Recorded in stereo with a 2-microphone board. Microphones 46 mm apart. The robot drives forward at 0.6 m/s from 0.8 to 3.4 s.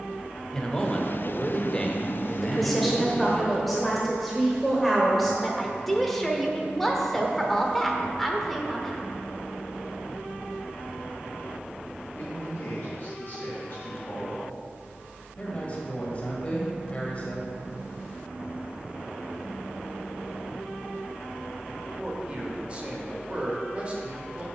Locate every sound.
0.5 s a man speaking: 15° left (ahead or behind), 1.0 m; by 3.4 s 10° left (ahead or behind), 1.2 m
2.4 s a woman speaking: centre (ahead or behind), 0.8 m
5.4 s a woman speaking: 5° left (ahead or behind), 1.0 m
12.2 s a man speaking: 50° left (ahead or behind), 3 m
15.4 s a man speaking: 30° left (ahead or behind), 2 m
22.0 s a man speaking: 25° right (ahead or behind), 1.6 m